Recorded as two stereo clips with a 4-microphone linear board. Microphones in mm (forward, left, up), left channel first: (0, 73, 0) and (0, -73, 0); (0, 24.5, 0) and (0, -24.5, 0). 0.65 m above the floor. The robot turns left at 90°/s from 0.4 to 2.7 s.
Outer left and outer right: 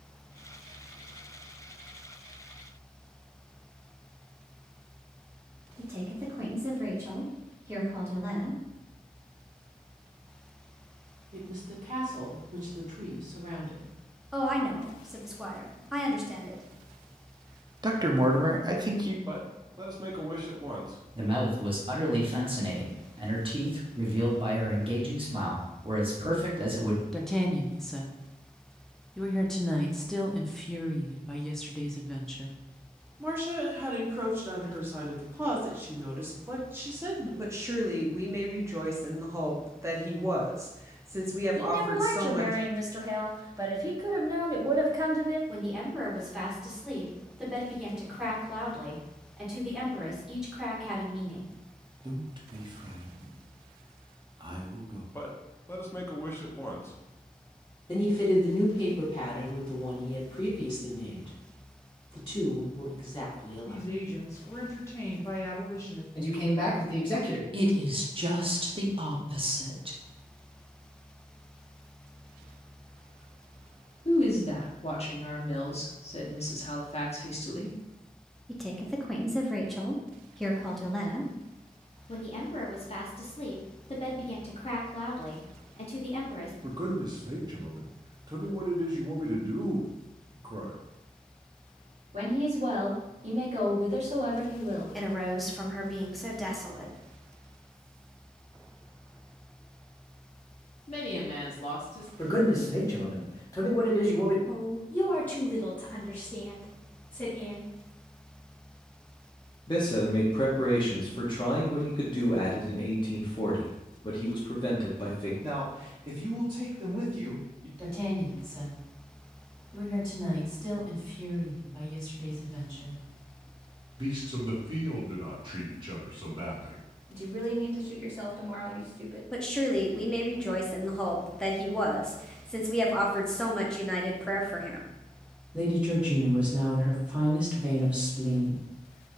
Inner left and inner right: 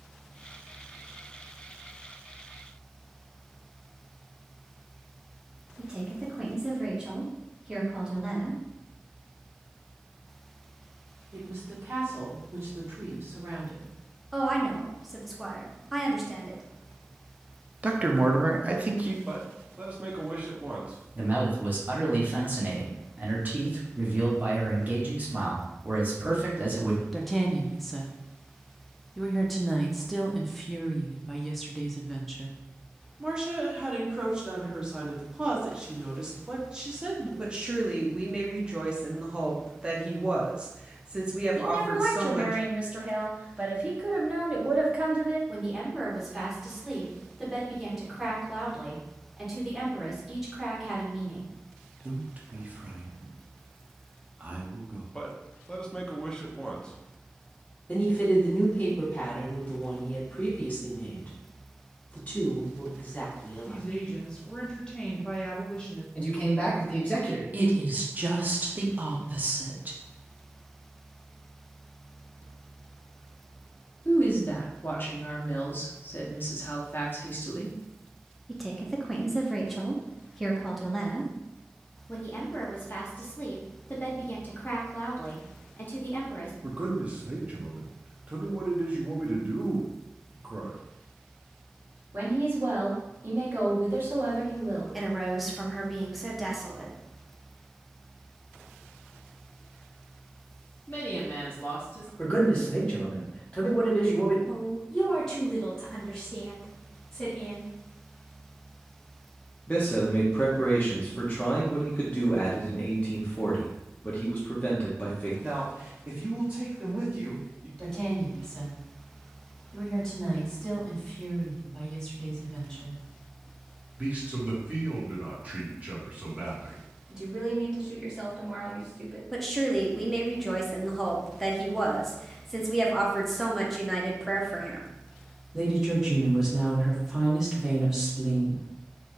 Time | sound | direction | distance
5.8 | a woman speaking | 20° right (ahead or behind) | 1.5 m
11.3 | a woman speaking | 55° right (ahead or behind) | 1.4 m
14.3 | a woman speaking | 5° right (ahead or behind) | 0.8 m
17.8 | a man speaking | 25° right (ahead or behind) | 0.5 m
19.2 | a man speaking | 25° right (ahead or behind) | 0.7 m
21.1 | a man speaking | 35° right (ahead or behind) | 1.0 m
27.1 | a woman speaking | 5° left (ahead or behind) | 0.5 m
33.2 | a woman speaking | 15° right (ahead or behind) | 1.0 m
37.4 | a woman speaking | 20° right (ahead or behind) | 0.6 m
41.6 | a woman speaking | 25° right (ahead or behind) | 0.8 m
45.5 | a woman speaking | 5° right (ahead or behind) | 1.6 m
52.0 | a man speaking | 30° right (ahead or behind) | 0.7 m
55.1 | a man speaking | 15° left (ahead or behind) | 0.6 m
57.9 | a woman speaking | 30° left (ahead or behind) | 1.5 m
63.7 | a woman speaking | 20° left (ahead or behind) | 0.6 m
66.2 | a man speaking | 30° left (ahead or behind) | 1.5 m
67.5 | a woman speaking | 35° right (ahead or behind) | 0.8 m
74.0 | a woman speaking | 40° left (ahead or behind) | 0.9 m
78.5 | a woman speaking | centre (ahead or behind) | 0.6 m
82.1 | a woman speaking | 40° left (ahead or behind) | 0.7 m
86.6 | a man speaking | 25° right (ahead or behind) | 0.6 m
92.1 | a woman speaking | 45° right (ahead or behind) | 1.5 m
94.9 | a woman speaking | centre (ahead or behind) | 0.8 m
100.9 | a woman speaking | 45° left (ahead or behind) | 0.9 m
102.2 | a man speaking | 20° left (ahead or behind) | 1.4 m
104.5 | a woman speaking | 10° left (ahead or behind) | 1.1 m
109.7 | a man speaking | 30° left (ahead or behind) | 0.7 m
115.4 | a man speaking | 30° right (ahead or behind) | 1.5 m
117.8 | a woman speaking | 5° left (ahead or behind) | 2 m
124.0 | a man speaking | 30° right (ahead or behind) | 1.5 m
127.1 | a woman speaking | 15° right (ahead or behind) | 1.8 m
129.3 | a woman speaking | 5° left (ahead or behind) | 0.7 m
135.5 | a woman speaking | 10° right (ahead or behind) | 1.3 m